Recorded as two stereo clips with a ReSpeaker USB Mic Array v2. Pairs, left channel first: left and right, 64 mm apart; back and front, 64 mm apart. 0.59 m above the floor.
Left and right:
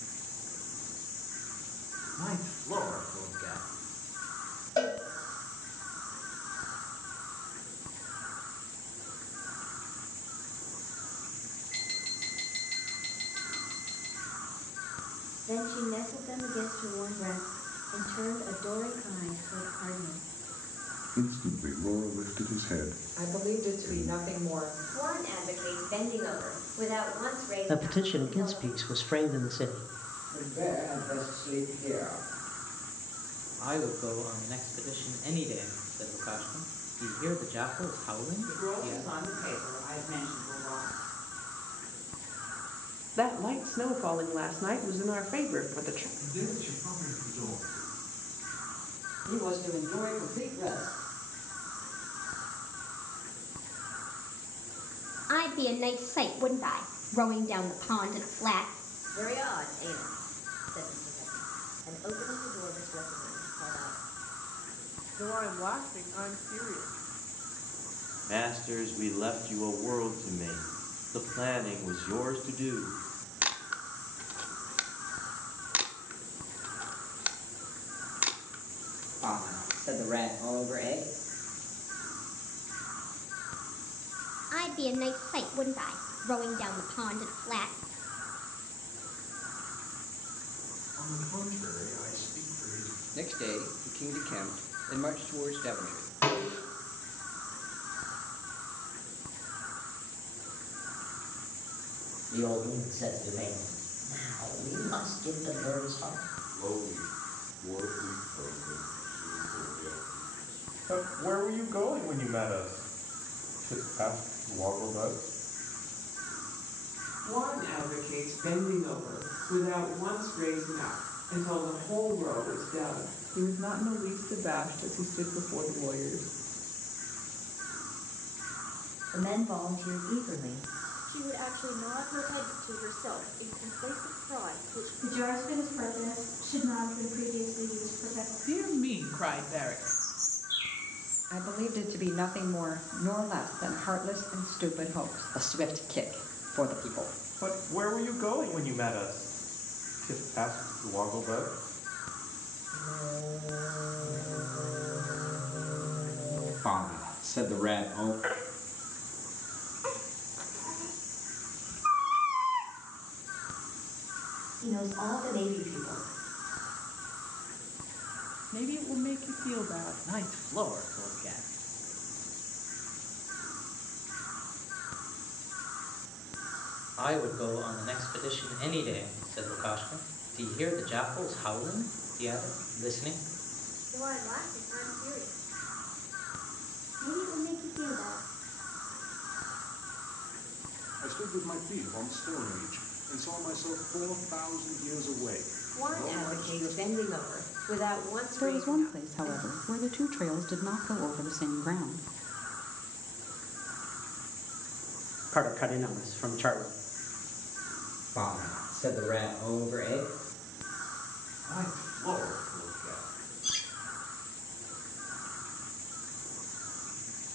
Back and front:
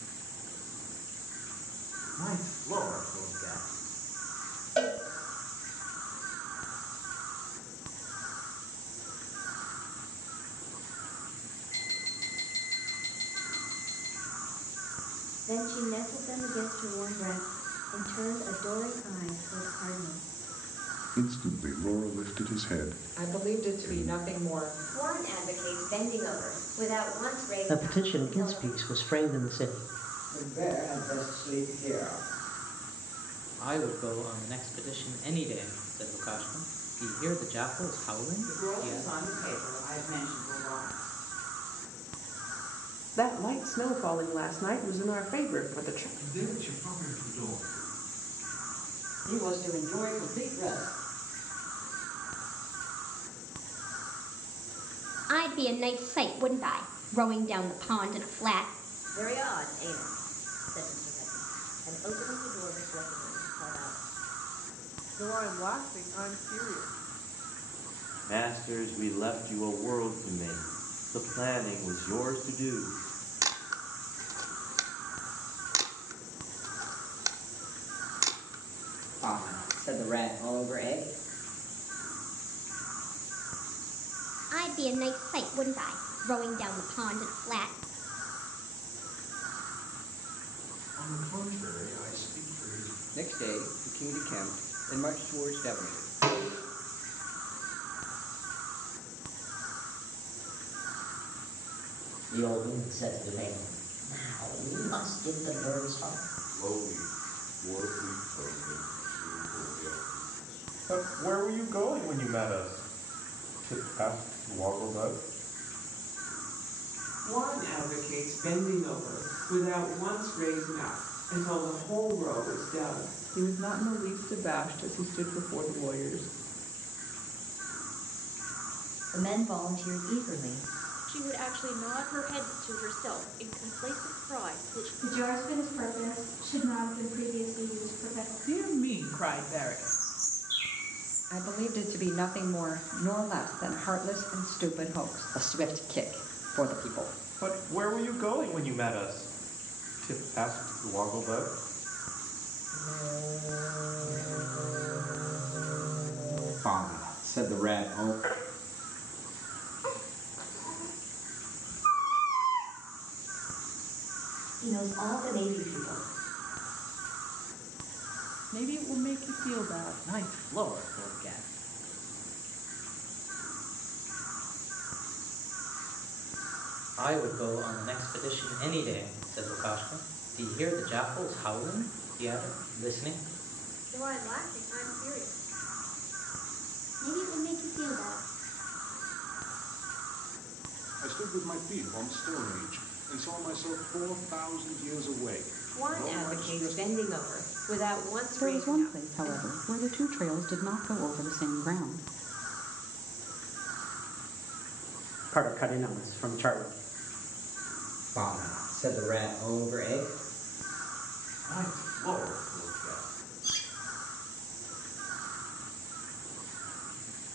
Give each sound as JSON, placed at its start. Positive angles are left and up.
{"t": 2.2, "sound": "a man speaking", "azimuth_deg": 145, "distance_m": 1.4}
{"t": 4.8, "sound": "a cowbell", "azimuth_deg": 105, "distance_m": 2.5}
{"t": 11.7, "sound": "tapping", "azimuth_deg": 165, "distance_m": 3.0}
{"t": 15.5, "sound": "a woman speaking", "azimuth_deg": 130, "distance_m": 1.5}
{"t": 21.2, "sound": "a man speaking", "azimuth_deg": -95, "distance_m": 0.8}
{"t": 23.2, "sound": "a woman speaking", "azimuth_deg": -115, "distance_m": 2.0}
{"t": 24.9, "sound": "a woman speaking", "azimuth_deg": -145, "distance_m": 3.0}
{"t": 27.7, "sound": "a man speaking", "azimuth_deg": 180, "distance_m": 0.7}
{"t": 30.3, "sound": "a man speaking", "azimuth_deg": -140, "distance_m": 3.5}
{"t": 33.6, "sound": "a man speaking", "azimuth_deg": -105, "distance_m": 0.6}
{"t": 38.5, "sound": "a woman speaking", "azimuth_deg": -140, "distance_m": 4.5}
{"t": 43.2, "sound": "a woman speaking", "azimuth_deg": -150, "distance_m": 1.0}
{"t": 46.2, "sound": "a man speaking", "azimuth_deg": -135, "distance_m": 5.0}
{"t": 49.3, "sound": "a man speaking", "azimuth_deg": -125, "distance_m": 4.0}
{"t": 55.3, "sound": "a woman speaking", "azimuth_deg": 65, "distance_m": 0.8}
{"t": 59.1, "sound": "a woman speaking", "azimuth_deg": 125, "distance_m": 1.2}
{"t": 65.2, "sound": "a woman speaking", "azimuth_deg": 140, "distance_m": 0.9}
{"t": 68.3, "sound": "a man speaking", "azimuth_deg": -155, "distance_m": 1.1}
{"t": 73.4, "sound": "a camera shutter", "azimuth_deg": -25, "distance_m": 0.5}
{"t": 79.2, "sound": "a man speaking", "azimuth_deg": -135, "distance_m": 1.8}
{"t": 84.5, "sound": "a woman speaking", "azimuth_deg": 40, "distance_m": 0.6}
{"t": 91.0, "sound": "a man speaking", "azimuth_deg": 55, "distance_m": 2.5}
{"t": 93.2, "sound": "a man speaking", "azimuth_deg": -165, "distance_m": 0.9}
{"t": 96.2, "sound": "a snare drum", "azimuth_deg": 45, "distance_m": 1.7}
{"t": 102.3, "sound": "a man speaking", "azimuth_deg": -155, "distance_m": 4.0}
{"t": 106.5, "sound": "a man speaking", "azimuth_deg": -105, "distance_m": 2.5}
{"t": 110.9, "sound": "a man speaking", "azimuth_deg": -60, "distance_m": 1.1}
{"t": 117.2, "sound": "a woman speaking", "azimuth_deg": -135, "distance_m": 4.0}
{"t": 123.3, "sound": "a woman speaking", "azimuth_deg": -120, "distance_m": 1.1}
{"t": 129.1, "sound": "a woman speaking", "azimuth_deg": -80, "distance_m": 1.4}
{"t": 131.1, "sound": "a woman speaking", "azimuth_deg": -90, "distance_m": 1.0}
{"t": 135.0, "sound": "a woman speaking", "azimuth_deg": -145, "distance_m": 4.5}
{"t": 138.5, "sound": "a woman speaking", "azimuth_deg": 170, "distance_m": 1.2}
{"t": 139.9, "sound": "a bird", "azimuth_deg": -120, "distance_m": 4.0}
{"t": 141.3, "sound": "a woman speaking", "azimuth_deg": -130, "distance_m": 1.0}
{"t": 145.3, "sound": "a man speaking", "azimuth_deg": -35, "distance_m": 0.7}
{"t": 147.4, "sound": "a man speaking", "azimuth_deg": 100, "distance_m": 1.3}
{"t": 152.7, "sound": "singing", "azimuth_deg": 70, "distance_m": 0.9}
{"t": 156.6, "sound": "a man speaking", "azimuth_deg": 5, "distance_m": 1.3}
{"t": 158.2, "sound": "a baby crying", "azimuth_deg": -160, "distance_m": 0.8}
{"t": 164.6, "sound": "a woman speaking", "azimuth_deg": -150, "distance_m": 4.5}
{"t": 168.5, "sound": "a woman speaking", "azimuth_deg": 130, "distance_m": 0.8}
{"t": 170.1, "sound": "a man speaking", "azimuth_deg": 150, "distance_m": 0.9}
{"t": 177.0, "sound": "a man speaking", "azimuth_deg": 10, "distance_m": 1.2}
{"t": 183.9, "sound": "a woman speaking", "azimuth_deg": -105, "distance_m": 1.8}
{"t": 187.0, "sound": "a woman speaking", "azimuth_deg": -100, "distance_m": 1.3}
{"t": 191.0, "sound": "a man speaking", "azimuth_deg": 65, "distance_m": 1.1}
{"t": 195.8, "sound": "a woman speaking", "azimuth_deg": 110, "distance_m": 1.3}
{"t": 198.4, "sound": "a woman speaking", "azimuth_deg": -20, "distance_m": 0.6}
{"t": 205.3, "sound": "a man speaking", "azimuth_deg": 155, "distance_m": 0.9}
{"t": 208.2, "sound": "a man speaking", "azimuth_deg": 50, "distance_m": 2.5}
{"t": 211.4, "sound": "a man speaking", "azimuth_deg": -140, "distance_m": 4.0}
{"t": 213.4, "sound": "cutlery clinking", "azimuth_deg": -175, "distance_m": 1.5}